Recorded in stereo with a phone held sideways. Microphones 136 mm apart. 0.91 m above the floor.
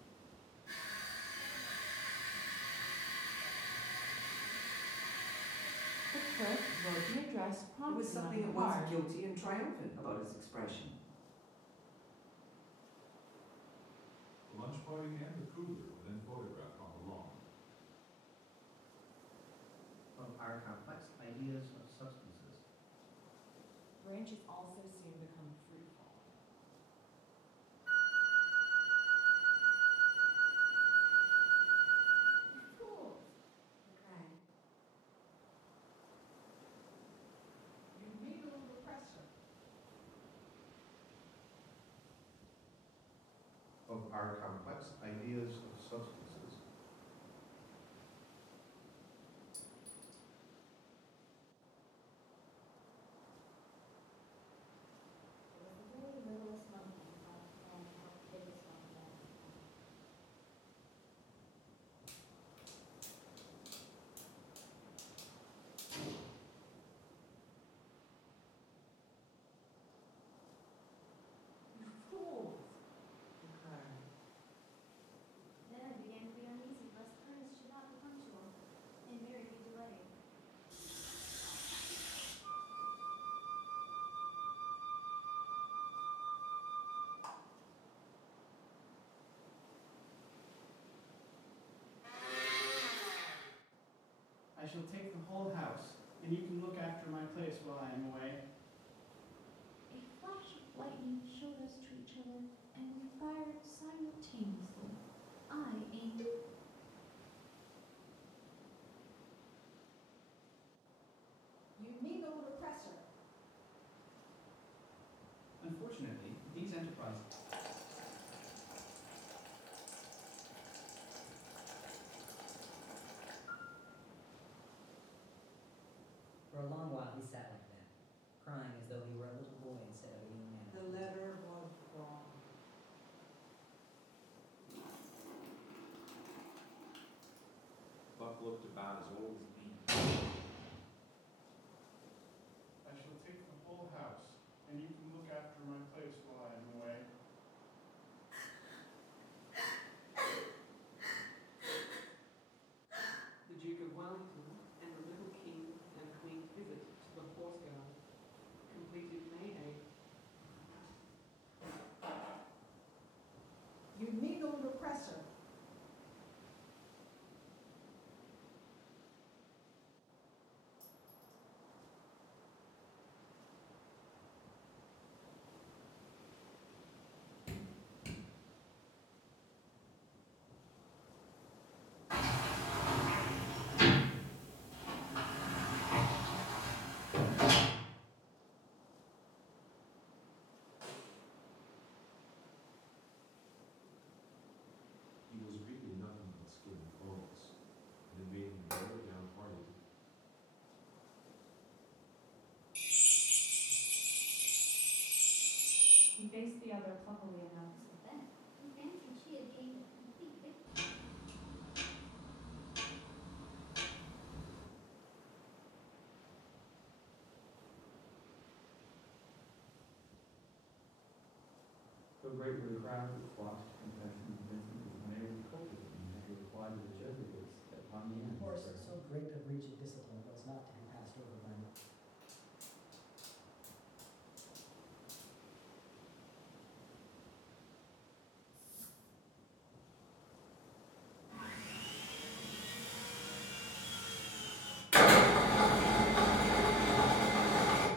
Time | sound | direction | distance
0.7 | crushing | 25° left (ahead or behind) | 1.1 m
6.1 | a woman speaking | 25° right (ahead or behind) | 0.6 m
7.9 | a woman speaking | 20° left (ahead or behind) | 1.2 m
14.5 | a man speaking | 25° left (ahead or behind) | 1.9 m
20.2 | a man speaking | 35° left (ahead or behind) | 1.3 m
24.0 | a woman speaking | 45° left (ahead or behind) | 0.6 m
27.9 | a flute | 5° right (ahead or behind) | 0.6 m
32.5 | a woman speaking | 40° left (ahead or behind) | 0.9 m
37.9 | a woman speaking | 15° left (ahead or behind) | 2.0 m
43.9 | a man speaking | 15° left (ahead or behind) | 1.9 m
49.5 | a clink | 5° left (ahead or behind) | 1.1 m
55.5 | a woman speaking | centre (ahead or behind) | 1.1 m
62.1 | a pop | 45° right (ahead or behind) | 0.8 m
65.9 | an explosion | 30° right (ahead or behind) | 0.9 m
71.7 | a woman speaking | centre (ahead or behind) | 1.4 m
75.7 | a woman speaking | 20° left (ahead or behind) | 0.7 m
80.7 | a running tap | 55° left (ahead or behind) | 1.5 m
82.4 | a flute | 25° right (ahead or behind) | 0.5 m
87.2 | a clap | 85° left | 1.0 m
92.0 | a blender | 15° left (ahead or behind) | 0.6 m
94.6 | a man speaking | 20° right (ahead or behind) | 1.2 m
99.9 | a woman speaking | 20° right (ahead or behind) | 0.7 m
106.2 | a cowbell | 30° right (ahead or behind) | 1.0 m
111.8 | a woman speaking | 40° left (ahead or behind) | 1.0 m
115.6 | a man speaking | 60° left (ahead or behind) | 1.1 m
117.3 | boiling | 15° left (ahead or behind) | 0.6 m
123.5 | a piano | 40° left (ahead or behind) | 1.2 m
126.5 | a man speaking | 30° left (ahead or behind) | 1.1 m
130.7 | a woman speaking | 25° left (ahead or behind) | 1.1 m
134.7 | a splash | centre (ahead or behind) | 1.2 m
138.2 | a man speaking | 35° left (ahead or behind) | 0.7 m
139.9 | an explosion | 20° right (ahead or behind) | 0.6 m
142.8 | a man speaking | 75° left (ahead or behind) | 1.4 m
148.3 | crying | 20° left (ahead or behind) | 1.7 m
153.5 | a woman speaking | 35° left (ahead or behind) | 1.2 m
160.4 | a drawer | 40° left (ahead or behind) | 0.9 m
163.9 | a woman speaking | 20° left (ahead or behind) | 0.6 m
170.8 | a clink | 40° left (ahead or behind) | 1.8 m
177.5 | dripping | 60° left (ahead or behind) | 1.2 m
182.1 | a sliding door | 20° left (ahead or behind) | 1.2 m
187.1 | a thud | 65° left (ahead or behind) | 1.0 m
190.8 | a snare drum | 15° right (ahead or behind) | 1.0 m
195.3 | a man speaking | 55° left (ahead or behind) | 1.5 m
198.7 | tapping | 25° right (ahead or behind) | 0.7 m
202.8 | a drill | 80° left | 0.6 m
206.2 | a woman speaking | 60° left (ahead or behind) | 1.7 m
207.7 | a woman speaking | 65° left (ahead or behind) | 1.5 m
210.7 | ticking | 30° left (ahead or behind) | 0.6 m
222.2 | a man speaking | 25° right (ahead or behind) | 1.0 m
228.4 | a man speaking | 30° left (ahead or behind) | 0.9 m
231.8 | a pop | 25° left (ahead or behind) | 1.4 m
238.5 | a whoosh | 5° left (ahead or behind) | 1.9 m
241.3 | sawing | 20° left (ahead or behind) | 0.8 m
244.9 | a drill | 15° left (ahead or behind) | 0.9 m